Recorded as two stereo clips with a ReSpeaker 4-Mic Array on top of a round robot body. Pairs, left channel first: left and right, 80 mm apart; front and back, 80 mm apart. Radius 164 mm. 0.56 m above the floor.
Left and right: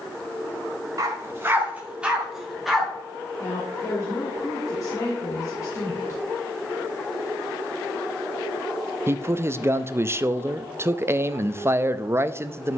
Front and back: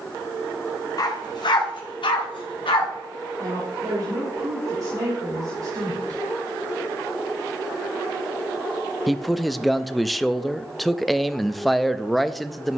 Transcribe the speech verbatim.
Now, there is no proof that Sniper was extinguished. He put his gun to his shoulder, took aim, and fired right into the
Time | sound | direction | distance
1.0 | a dog barking | 40° right | 1.4 m
3.4 | a woman speaking | 140° left | 1.7 m
9.1 | a man speaking | 90° right | 0.6 m